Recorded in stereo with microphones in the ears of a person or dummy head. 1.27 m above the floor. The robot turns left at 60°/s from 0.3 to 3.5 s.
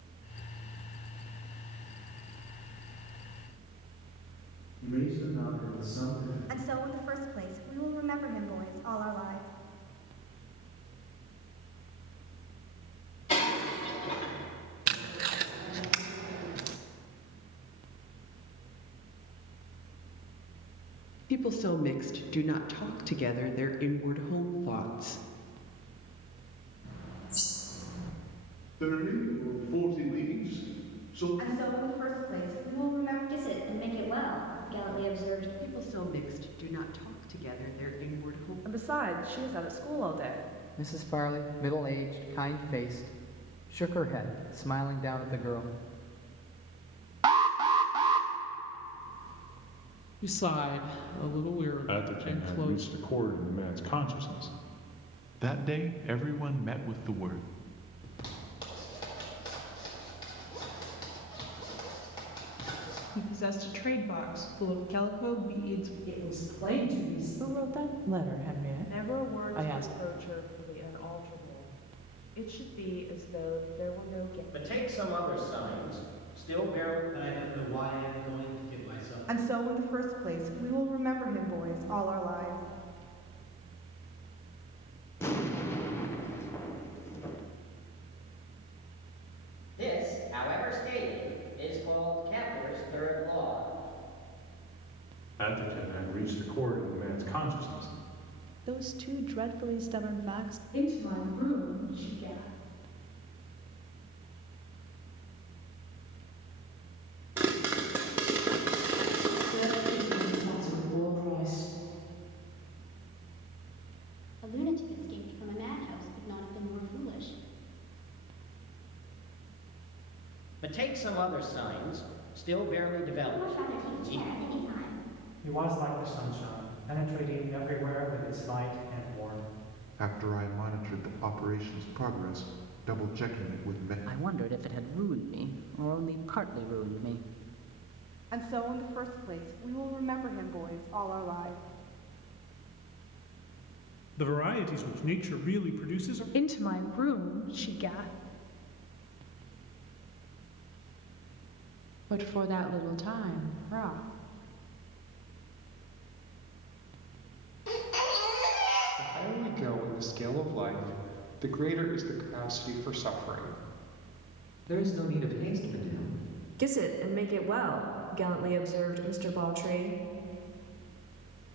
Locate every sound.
4.8 s a man speaking: 75° left (ahead or behind), 2.5 m
6.5 s a woman speaking: 60° right (ahead or behind), 1.0 m
13.3 s breaking glass: 30° left (ahead or behind), 1.1 m
14.9 s tape being pulled: 50° right (ahead or behind), 0.5 m
21.3 s a woman speaking: 40° left (ahead or behind), 0.8 m
26.8 s a bird: 50° left (ahead or behind), 3.5 m
28.8 s a man speaking: 70° left (ahead or behind), 3 m
31.4 s a woman speaking: 70° left (ahead or behind), 4 m
33.3 s a woman speaking: 30° left (ahead or behind), 2.5 m
35.6 s a woman speaking: 65° left (ahead or behind), 1.2 m
38.6 s a woman speaking: 10° right (ahead or behind), 0.9 m
40.8 s a man speaking: 10° left (ahead or behind), 0.5 m
47.2 s an alarm: 20° right (ahead or behind), 0.5 m
50.2 s a woman speaking: 25° left (ahead or behind), 0.5 m
51.9 s a man speaking: 20° left (ahead or behind), 0.8 m
55.4 s a man speaking: centre (ahead or behind), 0.6 m
58.0 s a zipper: 20° left (ahead or behind), 2.0 m
63.1 s a woman speaking: 45° left (ahead or behind), 0.9 m
66.1 s a woman speaking: 65° left (ahead or behind), 3.5 m
67.4 s a woman speaking: 10° right (ahead or behind), 0.9 m
68.9 s a woman speaking: 40° left (ahead or behind), 1.0 m
74.5 s a man speaking: 75° left (ahead or behind), 3 m
77.1 s a man speaking: 35° left (ahead or behind), 3.5 m
79.3 s a woman speaking: 15° right (ahead or behind), 1.2 m
85.2 s an explosion: 10° left (ahead or behind), 0.6 m
89.8 s a man speaking: 80° left, 3.5 m
95.4 s a man speaking: 10° left (ahead or behind), 2 m
98.7 s a woman speaking: 25° right (ahead or behind), 0.6 m
100.7 s a woman speaking: 35° left (ahead or behind), 3 m
107.4 s a pop: 15° right (ahead or behind), 0.7 m
109.4 s a woman speaking: 70° left (ahead or behind), 2 m
114.4 s a woman speaking: 25° left (ahead or behind), 1.6 m
120.6 s a man speaking: 40° left (ahead or behind), 1.1 m
123.2 s a woman speaking: 80° left, 3 m
125.4 s a man speaking: 65° left (ahead or behind), 3.5 m
130.0 s a man speaking: 65° right (ahead or behind), 0.7 m
134.1 s a man speaking: 75° right (ahead or behind), 0.5 m
138.3 s a woman speaking: 15° right (ahead or behind), 0.7 m
144.2 s a man speaking: 45° left (ahead or behind), 0.6 m
146.3 s a woman speaking: 55° left (ahead or behind), 0.6 m
152.1 s a woman speaking: 80° right, 0.6 m
157.7 s a baby crying: 70° left (ahead or behind), 1.7 m
159.0 s a man speaking: 25° right (ahead or behind), 1.1 m
164.7 s a man speaking: 50° left (ahead or behind), 2.5 m
166.6 s a woman speaking: 45° right (ahead or behind), 0.8 m